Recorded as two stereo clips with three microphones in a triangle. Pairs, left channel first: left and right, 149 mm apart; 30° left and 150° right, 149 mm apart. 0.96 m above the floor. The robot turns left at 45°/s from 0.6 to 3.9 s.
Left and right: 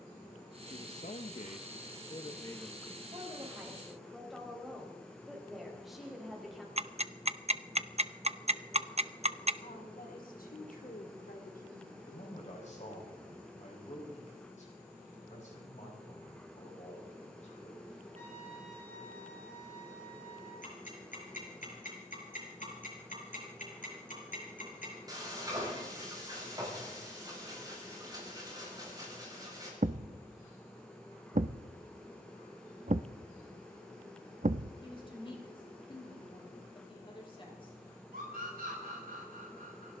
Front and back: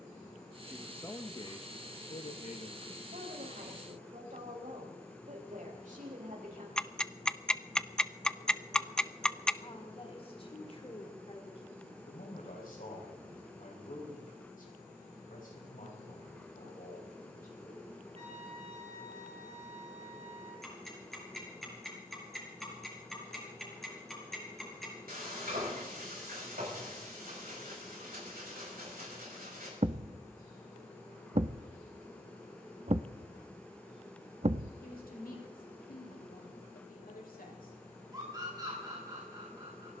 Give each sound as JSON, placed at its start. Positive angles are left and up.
{"t": 0.7, "sound": "a man speaking", "azimuth_deg": 110, "distance_m": 1.2}
{"t": 3.1, "sound": "a woman speaking", "azimuth_deg": -140, "distance_m": 5.0}
{"t": 6.8, "sound": "ticking", "azimuth_deg": -55, "distance_m": 0.6}
{"t": 9.6, "sound": "a woman speaking", "azimuth_deg": 80, "distance_m": 3.0}
{"t": 12.0, "sound": "a man speaking", "azimuth_deg": 50, "distance_m": 5.5}
{"t": 18.1, "sound": "a trumpet", "azimuth_deg": -110, "distance_m": 8.0}
{"t": 20.6, "sound": "ticking", "azimuth_deg": 120, "distance_m": 5.5}
{"t": 25.1, "sound": "frying", "azimuth_deg": -155, "distance_m": 6.5}
{"t": 29.8, "sound": "a thud", "azimuth_deg": -110, "distance_m": 0.5}
{"t": 34.8, "sound": "a woman speaking", "azimuth_deg": 35, "distance_m": 5.0}
{"t": 38.1, "sound": "a scream", "azimuth_deg": -85, "distance_m": 7.0}